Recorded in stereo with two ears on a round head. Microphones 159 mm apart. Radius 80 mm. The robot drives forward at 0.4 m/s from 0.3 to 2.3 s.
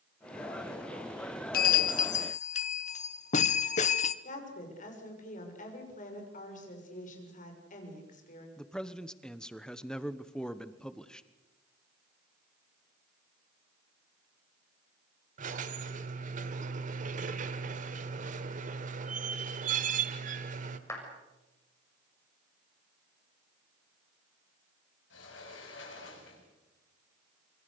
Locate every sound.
1.5 s a bell: 55° left (ahead or behind), 0.8 m; by 4.2 s 45° left (ahead or behind), 1.0 m
4.2 s a woman speaking: 50° left (ahead or behind), 6.5 m
8.6 s a man speaking: 5° left (ahead or behind), 1.2 m
15.4 s a squeak: 45° right (ahead or behind), 1.9 m
20.9 s a clap: 15° left (ahead or behind), 6 m
25.1 s a sliding door: 80° left, 7 m